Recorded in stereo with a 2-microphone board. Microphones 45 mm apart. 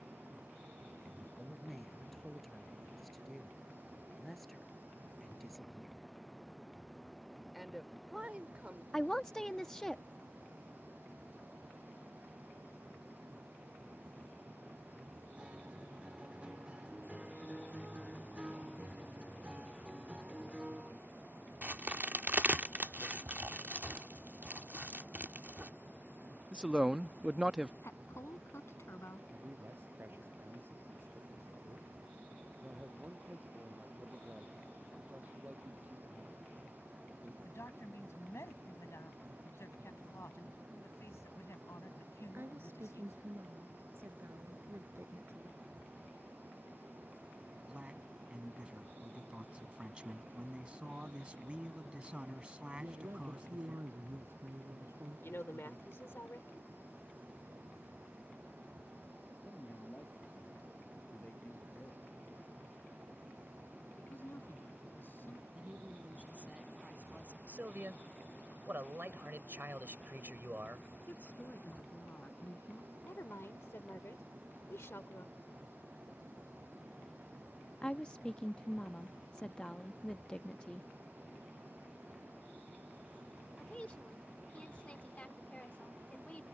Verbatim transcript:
The old man told her what was to do, blessed her, and disappeared. And if Klein comes... I won't stay in this ship. This alone would not have... That cold cooked turbo. Be less pressure points they'll have one take for my public life. Plus, she likes you to keep an eye. The doctor means medically madame, observed Captain Lawton, with a face that would have honored the funeral. I was speaking to you, said Brown, with dignity. Black and bitter were the thoughts of Frenchmen when they saw this wheel of dishonor slashed yeah, across the field. You know the Matthewses, I reckon? Some men like it. Do they think today? It was nothing. It was sweet behaving relationship. Sylvia, what a light-hearted, childish creature you are. You poor dog. Never mind, said Margaret. We shall grow. I was speaking to Mama, said Dolly, with dignity. Occasionally, he and Snake attacked the parasol and waved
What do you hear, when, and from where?
1.1 s a woman speaking: 5° left (ahead or behind)
7.5 s a woman speaking: 25° right (ahead or behind)
8.9 s a woman speaking: 15° left (ahead or behind)
15.4 s a guitar: 30° right (ahead or behind)
21.6 s a crack: 40° right (ahead or behind)
26.5 s a man speaking: 20° right (ahead or behind)
27.8 s a woman speaking: 80° left
29.3 s a man speaking: 55° right (ahead or behind)
32.6 s a man speaking: 35° right (ahead or behind)
37.4 s a woman speaking: 75° left (ahead or behind)
42.3 s a woman speaking: 60° right (ahead or behind)
47.6 s a man speaking: 20° right (ahead or behind)
52.8 s a man speaking: 75° right (ahead or behind)
55.2 s a woman speaking: 60° left (ahead or behind)
59.4 s a man speaking: 40° left (ahead or behind)
64.0 s a man speaking: 50° left (ahead or behind)
65.5 s a woman speaking: 25° right (ahead or behind)
67.5 s a man speaking: 50° right (ahead or behind)
71.1 s a woman speaking: 50° left (ahead or behind)
73.0 s a woman speaking: 70° left (ahead or behind)
77.8 s a woman speaking: 20° left (ahead or behind)
83.6 s a woman speaking: 30° left (ahead or behind)